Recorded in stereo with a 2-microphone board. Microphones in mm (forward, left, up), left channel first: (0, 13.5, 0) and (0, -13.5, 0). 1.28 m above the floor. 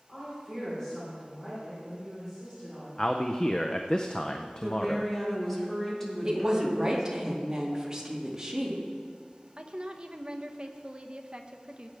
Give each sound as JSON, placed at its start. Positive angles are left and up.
{"t": 0.1, "sound": "a woman speaking", "side_deg": 20, "distance_m": 4.0}
{"t": 3.0, "sound": "a man speaking", "side_deg": 30, "distance_m": 0.5}
{"t": 4.6, "sound": "a woman speaking", "side_deg": 15, "distance_m": 3.0}
{"t": 6.2, "sound": "a woman speaking", "side_deg": -20, "distance_m": 2.0}
{"t": 9.6, "sound": "a woman speaking", "side_deg": -30, "distance_m": 0.9}